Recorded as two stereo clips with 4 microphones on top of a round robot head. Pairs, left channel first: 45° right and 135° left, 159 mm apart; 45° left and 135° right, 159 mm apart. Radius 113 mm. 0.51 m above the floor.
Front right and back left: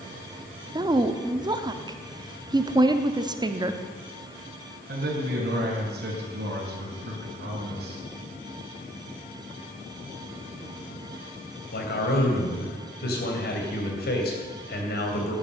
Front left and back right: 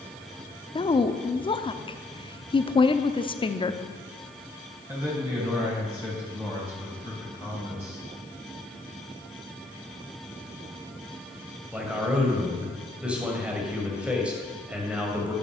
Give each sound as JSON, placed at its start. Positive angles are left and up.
{"t": 0.8, "sound": "a woman speaking", "azimuth_deg": 85, "distance_m": 1.0}
{"t": 4.9, "sound": "a man speaking", "azimuth_deg": 145, "distance_m": 3.0}
{"t": 11.7, "sound": "a man speaking", "azimuth_deg": -55, "distance_m": 3.5}